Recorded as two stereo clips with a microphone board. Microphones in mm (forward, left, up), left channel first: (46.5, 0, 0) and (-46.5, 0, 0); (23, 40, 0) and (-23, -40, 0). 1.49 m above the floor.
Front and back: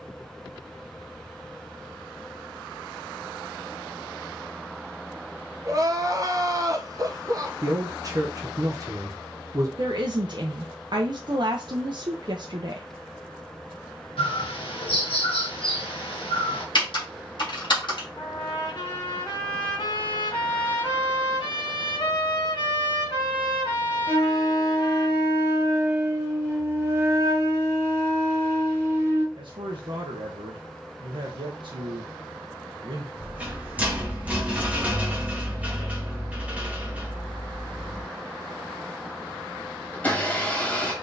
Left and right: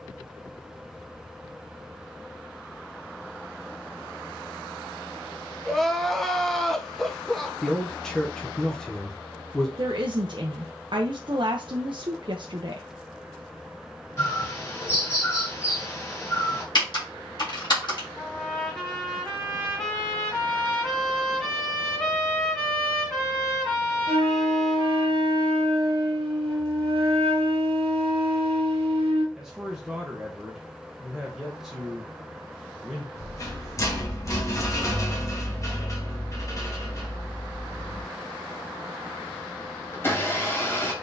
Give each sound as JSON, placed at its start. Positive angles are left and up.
{"t": 5.7, "sound": "crying", "azimuth_deg": 145, "distance_m": 0.6}
{"t": 7.6, "sound": "a man speaking", "azimuth_deg": 140, "distance_m": 0.6}
{"t": 9.8, "sound": "a woman speaking", "azimuth_deg": -150, "distance_m": 0.5}
{"t": 14.2, "sound": "a bird", "azimuth_deg": -5, "distance_m": 1.4}
{"t": 16.8, "sound": "typing on a keyboard", "azimuth_deg": 25, "distance_m": 1.5}
{"t": 18.2, "sound": "a trumpet", "azimuth_deg": -25, "distance_m": 2.0}
{"t": 24.1, "sound": "a flute", "azimuth_deg": -115, "distance_m": 1.0}
{"t": 29.4, "sound": "a man speaking", "azimuth_deg": 155, "distance_m": 0.8}
{"t": 33.2, "sound": "a rattle", "azimuth_deg": 105, "distance_m": 1.1}
{"t": 39.9, "sound": "a blender", "azimuth_deg": 50, "distance_m": 1.4}